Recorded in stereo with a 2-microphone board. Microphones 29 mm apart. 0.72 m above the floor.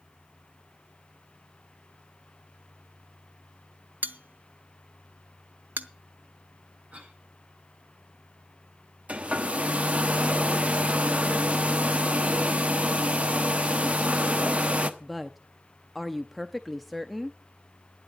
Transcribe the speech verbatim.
But are you perfectly certain?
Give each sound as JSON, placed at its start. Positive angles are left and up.
{"t": 4.0, "sound": "a bell", "side_deg": -80, "distance_m": 0.8}
{"t": 6.9, "sound": "a cough", "side_deg": -50, "distance_m": 4.0}
{"t": 9.1, "sound": "a hair dryer", "side_deg": -45, "distance_m": 0.9}
{"t": 15.0, "sound": "a woman speaking", "side_deg": 0, "distance_m": 0.6}